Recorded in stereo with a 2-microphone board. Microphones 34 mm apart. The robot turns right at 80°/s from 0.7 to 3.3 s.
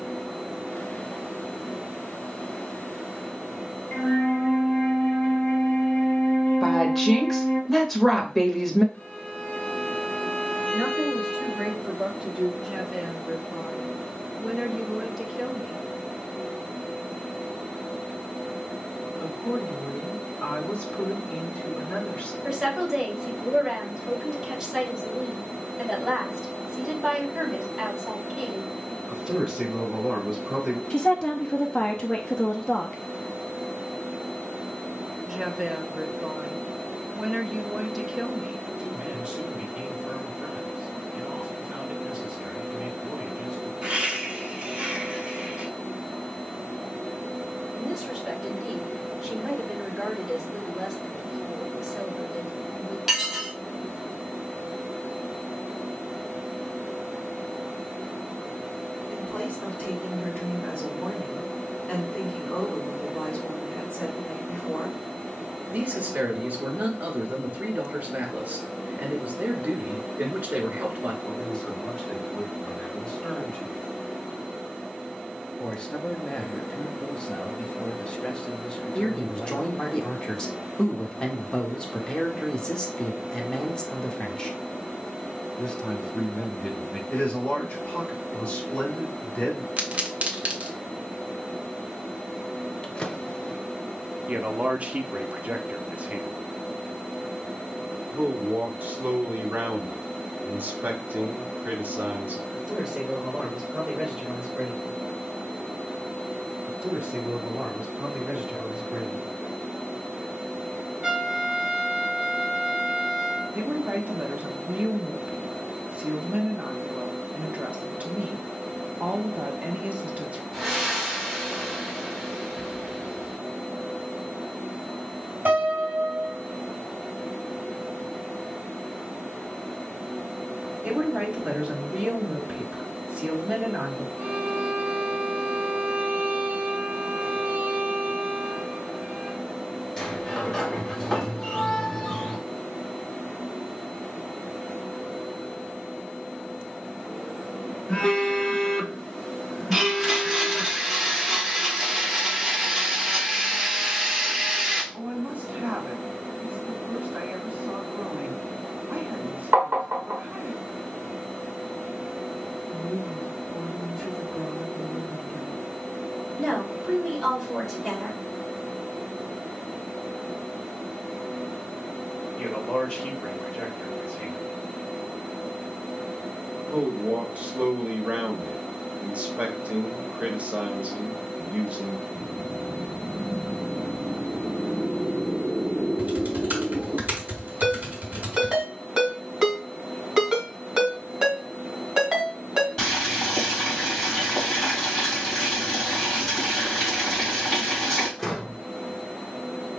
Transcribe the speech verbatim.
Bad Jinx, let's wrap Bailey's... Nothing was too great for Buck to do, Javan replied. When are you going to kill me? Accordingly, I was put into another state. For several days he flew around, hoping to catch sight of Celine, and at last, seated by a hermit outside the cave. A third signal of alarm was promptly... She sat down before the fire to wait for the little dog. Javan replied, when are you going to kill me? Two men soon became firm friends, and often found it necessary to make voyages with... In this respect, indeed, she might have been regarded as little less than the equal of the celebrated... In place of taking her dream as a warning, and thinking over what the wise woman had said the night before, these Hesperides were none other than the three daughters of Atlas, and it was their duty, in which they were helped by... insomuch they would not have been stern to you. For a stubborn matter turned full south before the stress of this... Here he was joined by the archers, who, with bent bows, prepared to resist the advance of the French. This time three men didn't think. It is a large pocket of a splendid dead... He had a large heat ray projector in his hand. Hill walked slowly round it, inspecting, criticizing. The third signal of alarm was promptly registered on his brain. The third signal of alarm was promptly registered on his brain. They were to write the letters on real notepaper, sealed them in an envelope, and address them to me, all without any assistance from... They were to write the letters on real notepaper, seal them in an envelope. Oh, I must have it. It's the first I ever saw growing. I hadn't seen it for height. Through the broad rolling hill. No, bring me all four together. He had a large heat ray projector in his hand. Hill walked slowly round it, inspecting, criticizing, using...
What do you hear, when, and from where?
3.9 s a flute: 35° left (ahead or behind), 1.2 m
6.6 s a woman speaking: 10° left (ahead or behind), 0.9 m
8.9 s a violin: 50° left (ahead or behind), 1.7 m
10.7 s a woman speaking: 20° right (ahead or behind), 2.5 m
12.6 s a woman speaking: 5° right (ahead or behind), 0.7 m
19.2 s a woman speaking: 55° left (ahead or behind), 1.6 m
22.4 s a woman speaking: 10° right (ahead or behind), 2.5 m
29.1 s a man speaking: 10° right (ahead or behind), 3 m
30.9 s a woman speaking: 30° left (ahead or behind), 0.5 m
35.3 s a woman speaking: 5° right (ahead or behind), 0.9 m
38.8 s a man speaking: 25° right (ahead or behind), 2 m
43.8 s laughter: 35° right (ahead or behind), 1.2 m
47.7 s a woman speaking: 5° right (ahead or behind), 2.5 m
53.1 s dishes clattering: 10° right (ahead or behind), 0.8 m
59.1 s a woman speaking: 40° left (ahead or behind), 2 m
65.7 s a man speaking: 60° right (ahead or behind), 1.3 m
71.2 s a man speaking: 30° left (ahead or behind), 2.5 m
75.6 s a man speaking: 30° left (ahead or behind), 0.8 m
79.0 s a man speaking: 30° left (ahead or behind), 1.0 m
85.6 s a man speaking: 35° left (ahead or behind), 1.0 m
87.1 s a man speaking: 60° left (ahead or behind), 1.9 m
89.8 s a pop: 45° right (ahead or behind), 0.8 m
92.8 s a drawer: 40° left (ahead or behind), 0.7 m
94.3 s a man speaking: 40° right (ahead or behind), 0.6 m
98.1 s a man speaking: 65° right (ahead or behind), 1.2 m
102.5 s a man speaking: 10° right (ahead or behind), 2.5 m
106.6 s a man speaking: 30° right (ahead or behind), 1.9 m
111.0 s a trumpet: 10° right (ahead or behind), 2.5 m
113.5 s a woman speaking: 45° right (ahead or behind), 1.0 m
120.5 s breathing: 5° right (ahead or behind), 2.5 m
125.5 s a piano: 70° right (ahead or behind), 1.4 m
130.8 s a woman speaking: 30° right (ahead or behind), 1.6 m
134.2 s a violin: 45° right (ahead or behind), 1.2 m
140.0 s a sliding door: 15° left (ahead or behind), 1.2 m
141.4 s a squeak: 30° left (ahead or behind), 1.1 m
147.9 s a phone buzzing: 35° left (ahead or behind), 0.7 m
149.7 s a blender: 5° right (ahead or behind), 2.5 m
154.9 s a woman speaking: 55° right (ahead or behind), 1.6 m
159.5 s tapping: 85° right, 0.9 m
162.7 s a woman speaking: 5° right (ahead or behind), 3 m
166.4 s a woman speaking: 5° left (ahead or behind), 2.5 m
172.4 s a man speaking: 40° left (ahead or behind), 2 m
176.7 s a man speaking: 40° right (ahead or behind), 1.0 m
182.1 s a whoosh: 25° left (ahead or behind), 3 m
186.0 s typing on a keyboard: 60° right (ahead or behind), 1.2 m
187.6 s a ringtone: 15° right (ahead or behind), 2 m
192.8 s boiling: 20° left (ahead or behind), 3.5 m
198.2 s a door slam: 5° left (ahead or behind), 1.0 m